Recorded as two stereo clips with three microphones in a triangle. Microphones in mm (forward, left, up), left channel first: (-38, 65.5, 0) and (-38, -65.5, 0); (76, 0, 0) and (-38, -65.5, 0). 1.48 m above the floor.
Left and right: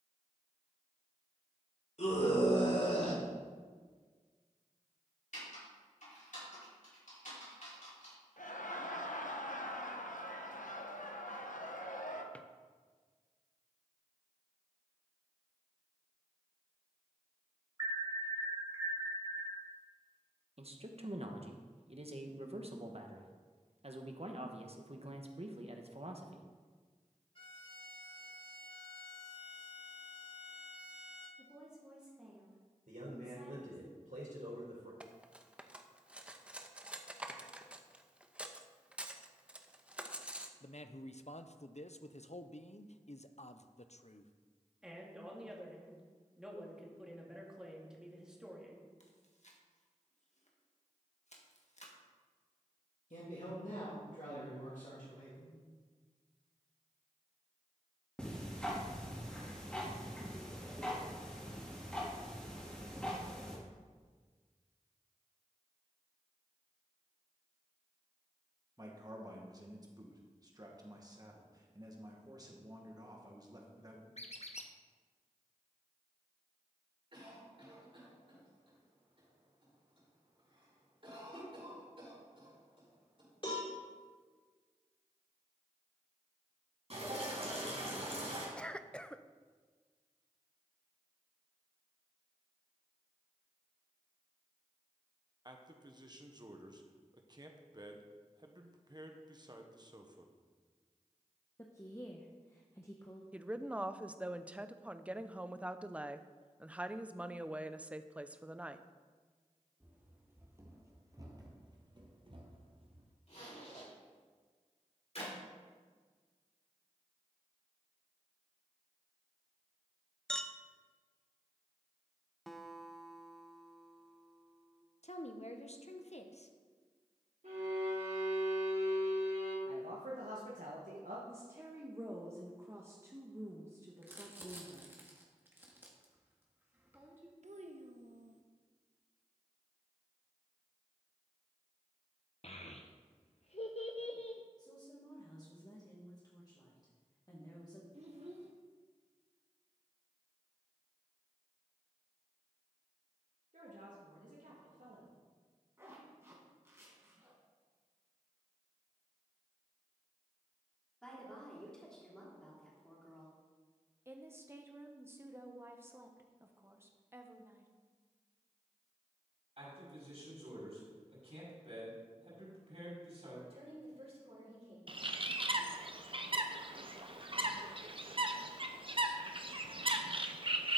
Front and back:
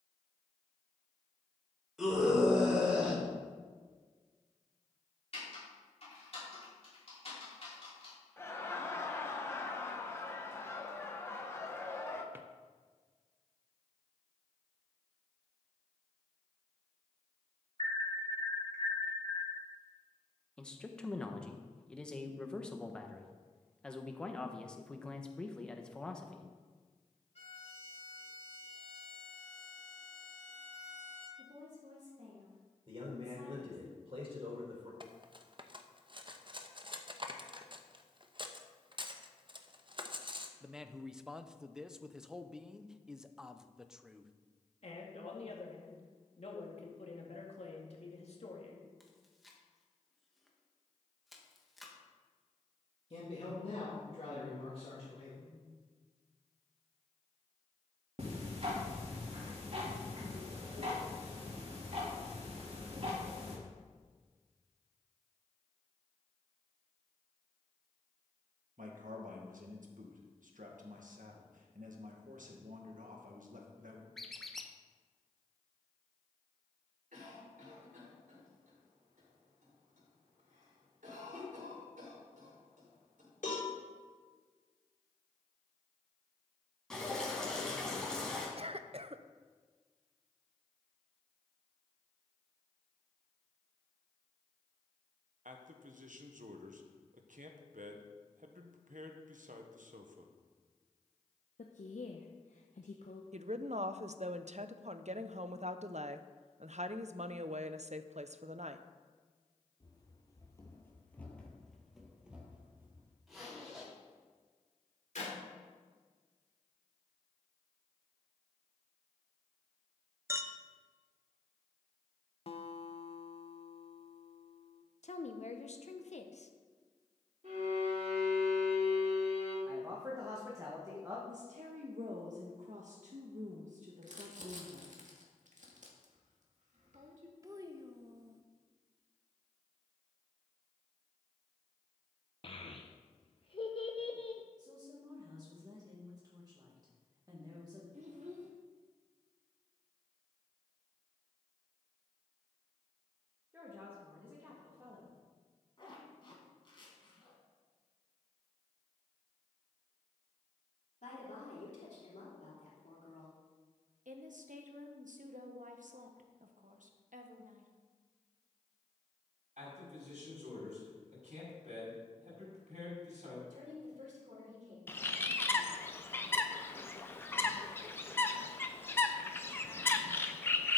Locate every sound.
2.0 s a scream: 125° left, 4.5 m; by 3.2 s 130° left, 5.5 m
5.3 s typing on a keyboard: 70° left, 5 m
8.4 s laughter: 100° left, 1.4 m
12.3 s a drawer: 160° left, 0.6 m
17.8 s an alarm: 155° right, 3.5 m
20.6 s a man speaking: 55° right, 1.1 m
27.4 s a violin: 55° left, 1.9 m
31.4 s a woman speaking: 175° right, 2.5 m
32.9 s a man speaking: 105° right, 4 m
35.0 s cutlery clinking: 165° right, 0.8 m
40.6 s a man speaking: 125° left, 0.6 m
44.8 s a man speaking: 5° right, 2 m
49.0 s chewing: 120° left, 1.6 m
53.1 s a man speaking: 75° left, 3 m
58.2 s ticking: 175° left, 3 m
68.8 s a man speaking: 150° right, 1.8 m
74.2 s a squeak: 120° left, 0.9 m
77.1 s a cough: 140° right, 5 m
83.4 s a cowbell: 40° left, 5 m
86.9 s dripping: 55° right, 3.5 m
88.6 s a cough: 175° left, 0.5 m
95.5 s a man speaking: 150° right, 1.3 m
101.6 s a woman speaking: 25° left, 0.8 m
103.3 s a woman speaking: 170° right, 0.5 m
109.8 s running footsteps: 15° right, 2 m; by 113.1 s 85° right, 2 m
113.3 s a zipper: 125° left, 4.5 m
115.2 s a clap: 50° left, 3 m
120.3 s a clink: 170° left, 0.6 m
122.5 s a guitar: straight ahead, 0.7 m
125.0 s a woman speaking: 60° left, 0.9 m
127.4 s a violin: 120° right, 3.5 m
129.7 s a man speaking: 85° right, 1.6 m
131.3 s a woman speaking: 160° right, 1.2 m
134.0 s crumpling: 165° right, 1.7 m
137.4 s a child speaking: 90° right, 1.0 m
142.4 s a child speaking: 70° left, 0.7 m
144.6 s a woman speaking: 150° left, 1.9 m
147.9 s a child speaking: 125° right, 1.9 m
153.5 s a woman speaking: 75° right, 2 m
155.8 s a zipper: 20° right, 3.5 m
161.0 s a woman speaking: 5° left, 3.5 m
164.1 s a woman speaking: 160° right, 1.3 m
169.6 s a man speaking: 130° right, 5 m
173.5 s a woman speaking: 130° right, 4 m
174.9 s a bird: 45° right, 0.7 m